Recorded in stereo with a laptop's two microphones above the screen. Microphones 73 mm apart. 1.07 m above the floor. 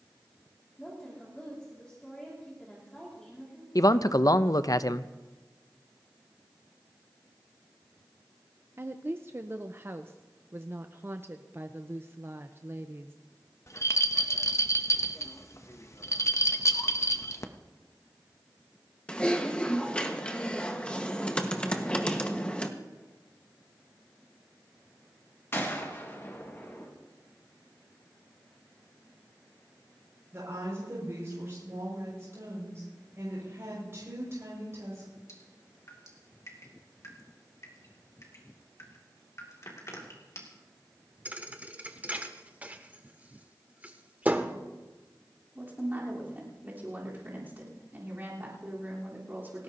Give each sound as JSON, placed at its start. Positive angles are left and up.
{"t": 0.8, "sound": "a woman speaking", "side_deg": 15, "distance_m": 2.5}
{"t": 3.8, "sound": "a man speaking", "side_deg": 55, "distance_m": 0.6}
{"t": 8.8, "sound": "a woman speaking", "side_deg": -35, "distance_m": 0.7}
{"t": 13.7, "sound": "a rattle", "side_deg": 40, "distance_m": 0.7}
{"t": 19.1, "sound": "typing on a keyboard", "side_deg": 15, "distance_m": 1.4}
{"t": 25.5, "sound": "a gunshot", "side_deg": 35, "distance_m": 1.6}
{"t": 30.3, "sound": "a woman speaking", "side_deg": -40, "distance_m": 5.5}
{"t": 35.3, "sound": "dripping", "side_deg": 45, "distance_m": 2.5}
{"t": 41.2, "sound": "a thud", "side_deg": -20, "distance_m": 1.2}
{"t": 45.5, "sound": "a woman speaking", "side_deg": -30, "distance_m": 3.5}